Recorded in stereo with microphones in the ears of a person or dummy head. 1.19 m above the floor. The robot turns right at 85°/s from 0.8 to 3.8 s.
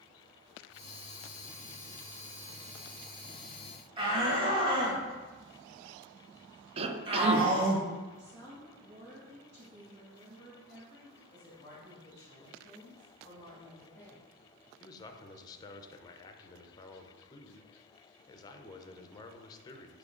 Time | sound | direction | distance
4.0 | a shout | 25° right (ahead or behind) | 1.7 m
6.8 | a cough | 30° right (ahead or behind) | 0.6 m
8.2 | a woman speaking | 40° right (ahead or behind) | 1.7 m
11.3 | a woman speaking | 20° left (ahead or behind) | 2.5 m
14.8 | a man speaking | 20° left (ahead or behind) | 0.6 m